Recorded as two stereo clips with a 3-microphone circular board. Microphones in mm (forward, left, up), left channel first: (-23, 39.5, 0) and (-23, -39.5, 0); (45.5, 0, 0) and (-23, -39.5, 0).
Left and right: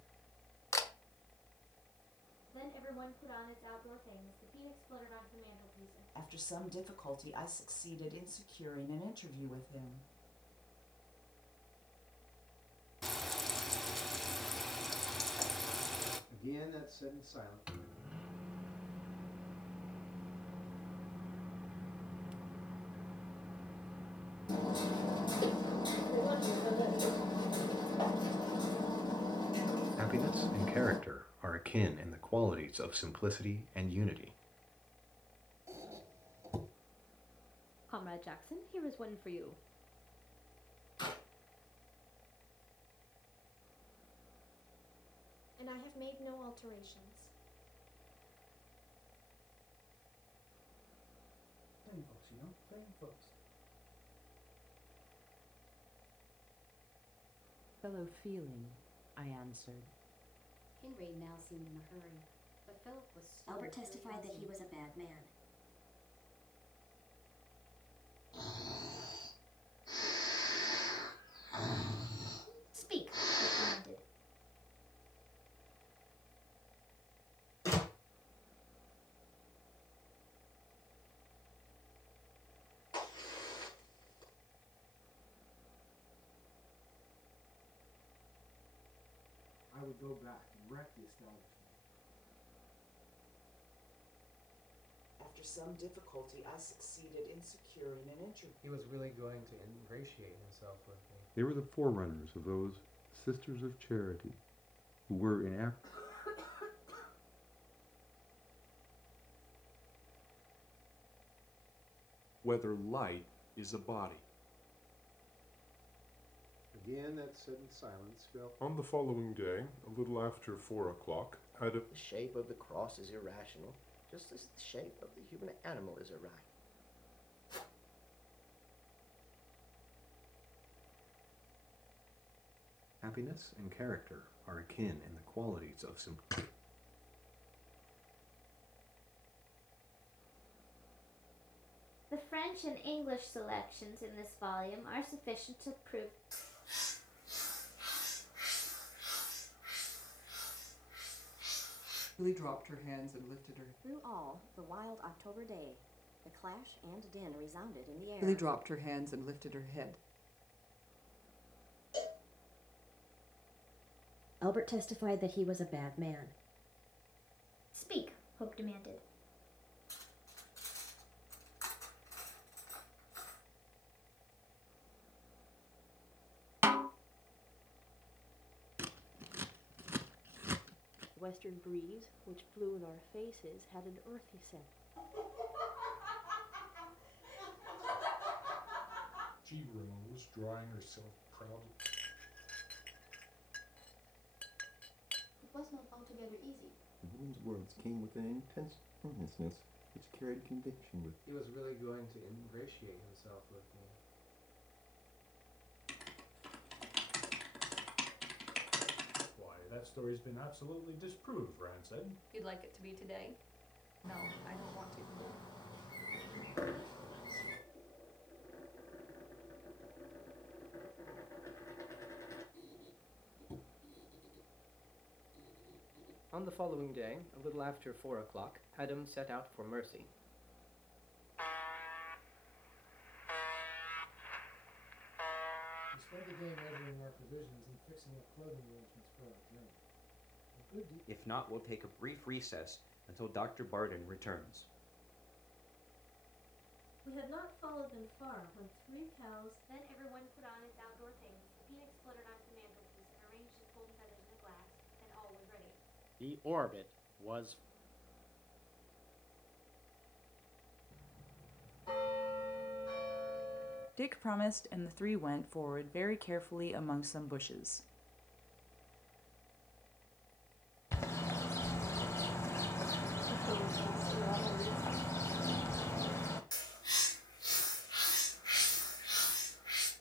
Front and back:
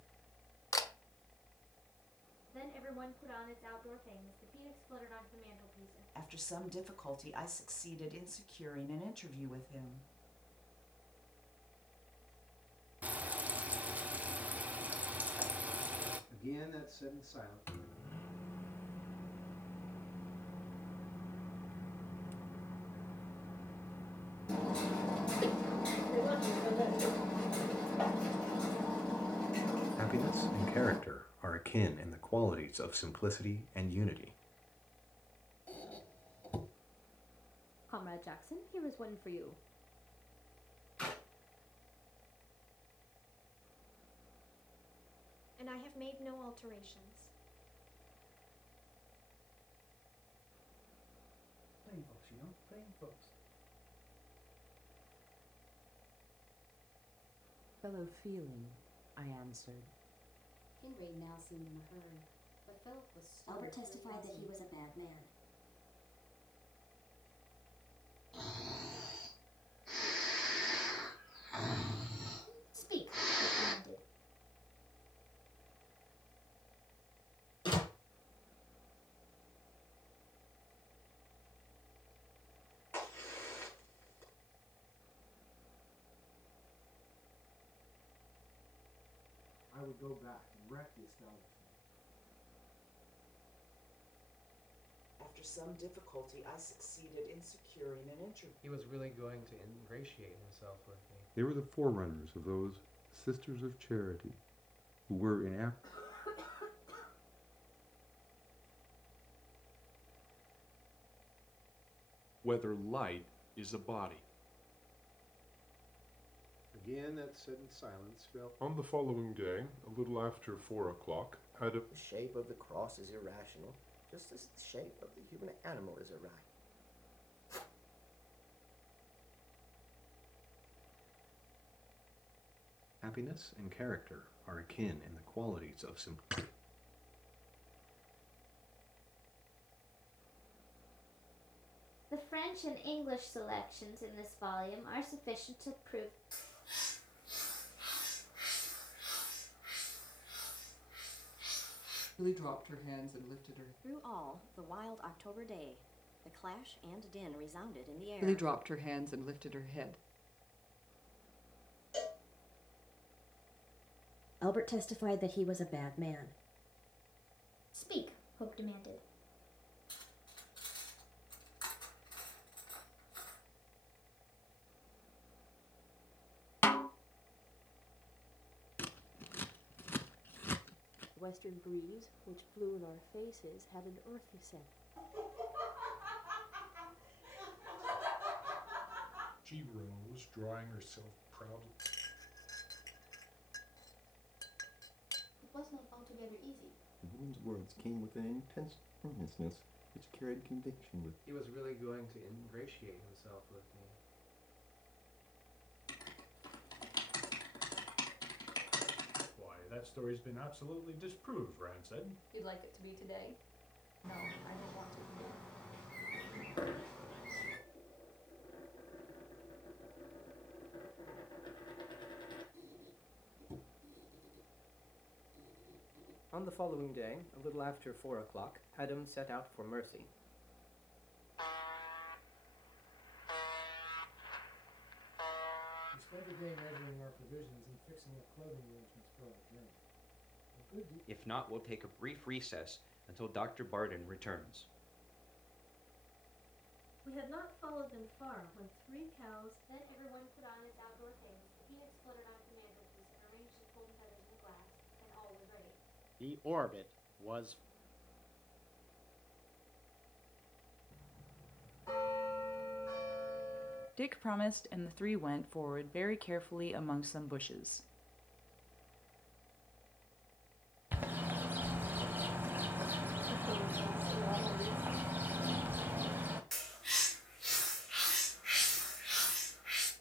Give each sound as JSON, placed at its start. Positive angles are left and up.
{"t": 0.7, "sound": "a camera shutter", "azimuth_deg": 55, "distance_m": 1.1}
{"t": 2.5, "sound": "a woman speaking", "azimuth_deg": 115, "distance_m": 5.5}
{"t": 6.2, "sound": "a woman speaking", "azimuth_deg": 110, "distance_m": 3.0}
{"t": 13.0, "sound": "frying", "azimuth_deg": 175, "distance_m": 1.2}
{"t": 16.3, "sound": "a man speaking", "azimuth_deg": 70, "distance_m": 7.0}
{"t": 17.7, "sound": "a microwave", "azimuth_deg": -15, "distance_m": 0.8}
{"t": 24.5, "sound": "hammering", "azimuth_deg": 105, "distance_m": 5.5}
{"t": 30.0, "sound": "a man speaking", "azimuth_deg": -20, "distance_m": 1.4}
{"t": 35.7, "sound": "a squeak", "azimuth_deg": -35, "distance_m": 1.6}
{"t": 37.9, "sound": "a woman speaking", "azimuth_deg": 30, "distance_m": 1.0}
{"t": 41.0, "sound": "a clap", "azimuth_deg": 105, "distance_m": 4.0}
{"t": 45.6, "sound": "a woman speaking", "azimuth_deg": 105, "distance_m": 2.0}
{"t": 51.9, "sound": "a man speaking", "azimuth_deg": 100, "distance_m": 6.0}
{"t": 57.8, "sound": "a woman speaking", "azimuth_deg": -150, "distance_m": 0.8}
{"t": 60.8, "sound": "a woman speaking", "azimuth_deg": 10, "distance_m": 3.5}
{"t": 63.5, "sound": "a woman speaking", "azimuth_deg": 0, "distance_m": 4.0}
{"t": 68.3, "sound": "snoring", "azimuth_deg": 115, "distance_m": 5.0}
{"t": 72.7, "sound": "a woman speaking", "azimuth_deg": 0, "distance_m": 3.5}
{"t": 77.7, "sound": "a door slam", "azimuth_deg": 45, "distance_m": 3.5}
{"t": 82.9, "sound": "a crack", "azimuth_deg": 90, "distance_m": 6.0}
{"t": 89.7, "sound": "a man speaking", "azimuth_deg": 70, "distance_m": 7.0}
{"t": 95.2, "sound": "a woman speaking", "azimuth_deg": 75, "distance_m": 7.0}
{"t": 98.6, "sound": "a man speaking", "azimuth_deg": -75, "distance_m": 1.7}
{"t": 101.4, "sound": "a man speaking", "azimuth_deg": 140, "distance_m": 0.9}
{"t": 105.8, "sound": "a cough", "azimuth_deg": 60, "distance_m": 5.0}
{"t": 112.4, "sound": "a man speaking", "azimuth_deg": 100, "distance_m": 1.2}
{"t": 116.7, "sound": "a man speaking", "azimuth_deg": -60, "distance_m": 1.3}
{"t": 118.6, "sound": "a man speaking", "azimuth_deg": 140, "distance_m": 1.4}
{"t": 121.9, "sound": "a man speaking", "azimuth_deg": 160, "distance_m": 1.4}
{"t": 127.5, "sound": "a whoosh", "azimuth_deg": 80, "distance_m": 7.0}
{"t": 133.0, "sound": "a man speaking", "azimuth_deg": -75, "distance_m": 1.0}
{"t": 136.3, "sound": "snoring", "azimuth_deg": 130, "distance_m": 4.5}
{"t": 142.1, "sound": "a woman speaking", "azimuth_deg": 45, "distance_m": 1.4}
{"t": 146.3, "sound": "a bird", "azimuth_deg": 55, "distance_m": 5.0}
{"t": 152.2, "sound": "a woman speaking", "azimuth_deg": 40, "distance_m": 3.5}
{"t": 153.8, "sound": "a woman speaking", "azimuth_deg": -55, "distance_m": 1.2}
{"t": 158.2, "sound": "a woman speaking", "azimuth_deg": -85, "distance_m": 0.9}
{"t": 161.9, "sound": "a cowbell", "azimuth_deg": 110, "distance_m": 5.0}
{"t": 164.4, "sound": "a woman speaking", "azimuth_deg": -25, "distance_m": 1.0}
{"t": 167.7, "sound": "a woman speaking", "azimuth_deg": 20, "distance_m": 2.5}
{"t": 169.9, "sound": "cutlery clinking", "azimuth_deg": 45, "distance_m": 3.5}
{"t": 176.6, "sound": "a snare drum", "azimuth_deg": -30, "distance_m": 0.9}
{"t": 178.8, "sound": "scissors", "azimuth_deg": -35, "distance_m": 0.8}
{"t": 181.2, "sound": "a woman speaking", "azimuth_deg": 20, "distance_m": 1.0}
{"t": 185.0, "sound": "laughter", "azimuth_deg": 140, "distance_m": 2.5}
{"t": 189.4, "sound": "a man speaking", "azimuth_deg": 110, "distance_m": 3.0}
{"t": 191.8, "sound": "a clink", "azimuth_deg": 20, "distance_m": 0.7}
{"t": 195.4, "sound": "a woman speaking", "azimuth_deg": 50, "distance_m": 3.5}
{"t": 197.0, "sound": "a man speaking", "azimuth_deg": -40, "distance_m": 1.1}
{"t": 201.3, "sound": "a man speaking", "azimuth_deg": 115, "distance_m": 5.0}
{"t": 205.9, "sound": "writing", "azimuth_deg": 0, "distance_m": 2.5}
{"t": 209.4, "sound": "a man speaking", "azimuth_deg": 105, "distance_m": 1.9}
{"t": 212.3, "sound": "a woman speaking", "azimuth_deg": 0, "distance_m": 3.0}
{"t": 214.0, "sound": "a bird", "azimuth_deg": 105, "distance_m": 4.5}
{"t": 216.6, "sound": "a dropped coin", "azimuth_deg": 40, "distance_m": 2.5}
{"t": 222.5, "sound": "a squeak", "azimuth_deg": 150, "distance_m": 2.5}
{"t": 226.3, "sound": "a man speaking", "azimuth_deg": -25, "distance_m": 1.2}
{"t": 231.4, "sound": "a buzzer", "azimuth_deg": 25, "distance_m": 0.8}
{"t": 235.9, "sound": "a man speaking", "azimuth_deg": 90, "distance_m": 4.0}
{"t": 241.1, "sound": "a man speaking", "azimuth_deg": 100, "distance_m": 1.2}
{"t": 247.1, "sound": "a woman speaking", "azimuth_deg": 100, "distance_m": 6.0}
{"t": 249.7, "sound": "a woman speaking", "azimuth_deg": 10, "distance_m": 3.5}
{"t": 256.2, "sound": "a man speaking", "azimuth_deg": -115, "distance_m": 0.6}
{"t": 260.9, "sound": "a bell", "azimuth_deg": 80, "distance_m": 4.5}
{"t": 264.0, "sound": "a woman speaking", "azimuth_deg": 80, "distance_m": 0.8}
{"t": 270.9, "sound": "a bird", "azimuth_deg": 145, "distance_m": 1.2}
{"t": 276.5, "sound": "a bird", "azimuth_deg": 115, "distance_m": 2.5}